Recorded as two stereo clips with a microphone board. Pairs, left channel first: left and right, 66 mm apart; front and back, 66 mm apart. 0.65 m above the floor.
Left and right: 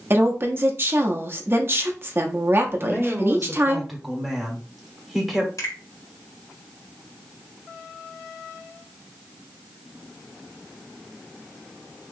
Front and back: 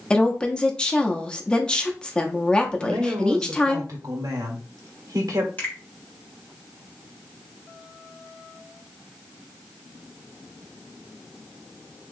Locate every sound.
0.1 s a woman speaking: 70° right, 0.9 m
2.8 s a woman speaking: straight behind, 2.0 m
5.6 s a finger snap: 60° left, 3 m